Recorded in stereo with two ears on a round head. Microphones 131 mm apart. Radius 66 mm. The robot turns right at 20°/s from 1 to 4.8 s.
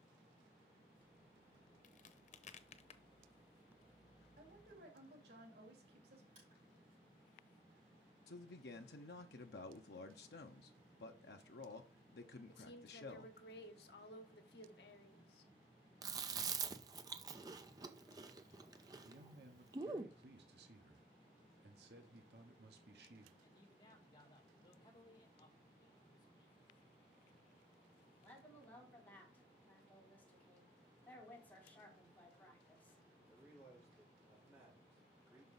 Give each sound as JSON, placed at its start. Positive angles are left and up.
{"t": 1.8, "sound": "a crack", "side_deg": 55, "distance_m": 0.7}
{"t": 4.4, "sound": "a woman speaking", "side_deg": -75, "distance_m": 2.5}
{"t": 6.3, "sound": "crushing", "side_deg": -45, "distance_m": 5.5}
{"t": 8.3, "sound": "a man speaking", "side_deg": 85, "distance_m": 0.6}
{"t": 12.5, "sound": "a woman speaking", "side_deg": 80, "distance_m": 1.2}
{"t": 16.0, "sound": "chewing", "side_deg": -25, "distance_m": 0.6}
{"t": 19.0, "sound": "a man speaking", "side_deg": -80, "distance_m": 0.9}
{"t": 23.4, "sound": "a man speaking", "side_deg": 30, "distance_m": 1.8}
{"t": 28.2, "sound": "a woman speaking", "side_deg": 10, "distance_m": 2.5}
{"t": 33.3, "sound": "a man speaking", "side_deg": -15, "distance_m": 3.5}